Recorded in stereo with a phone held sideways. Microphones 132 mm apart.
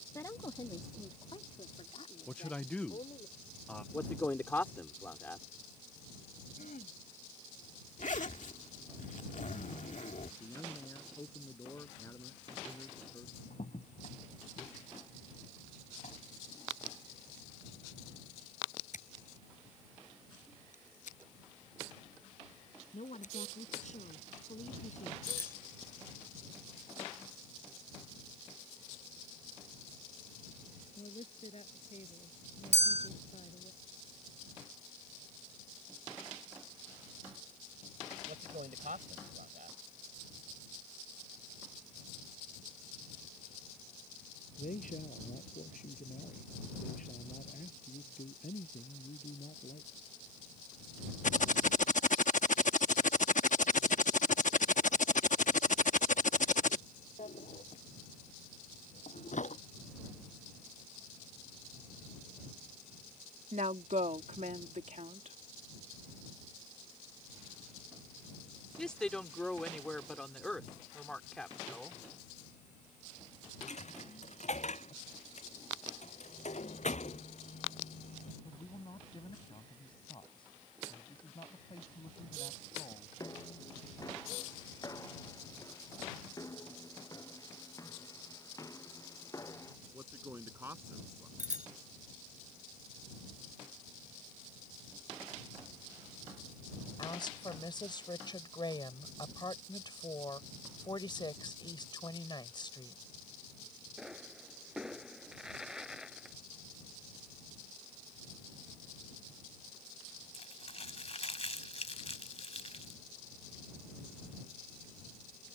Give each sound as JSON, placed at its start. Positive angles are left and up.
{"t": 0.1, "sound": "a woman speaking", "side_deg": 25}
{"t": 2.3, "sound": "a man speaking", "side_deg": 10}
{"t": 3.9, "sound": "a man speaking", "side_deg": 15}
{"t": 6.6, "sound": "throat clearing", "side_deg": 75}
{"t": 8.0, "sound": "a zipper", "side_deg": 70}
{"t": 10.4, "sound": "a man speaking", "side_deg": 25}
{"t": 13.4, "sound": "a crack", "side_deg": 60}
{"t": 18.9, "sound": "scissors", "side_deg": 70}
{"t": 22.9, "sound": "a woman speaking", "side_deg": 60}
{"t": 25.3, "sound": "a bicycle bell", "side_deg": 15}
{"t": 31.0, "sound": "a woman speaking", "side_deg": 55}
{"t": 32.7, "sound": "a bell", "side_deg": -55}
{"t": 38.3, "sound": "a man speaking", "side_deg": -85}
{"t": 44.6, "sound": "a man speaking", "side_deg": 85}
{"t": 51.2, "sound": "typing on a keyboard", "side_deg": 70}
{"t": 57.2, "sound": "a drawer", "side_deg": 65}
{"t": 63.5, "sound": "a woman speaking", "side_deg": -70}
{"t": 68.8, "sound": "a woman speaking", "side_deg": 5}
{"t": 73.6, "sound": "a dropped coin", "side_deg": 60}
{"t": 78.4, "sound": "a man speaking", "side_deg": 40}
{"t": 83.2, "sound": "footsteps", "side_deg": 30}
{"t": 89.9, "sound": "a man speaking", "side_deg": -20}
{"t": 91.4, "sound": "a bicycle bell", "side_deg": -70}
{"t": 97.0, "sound": "a woman speaking", "side_deg": 35}
{"t": 104.0, "sound": "a pop", "side_deg": -5}
{"t": 110.3, "sound": "crumpling", "side_deg": 50}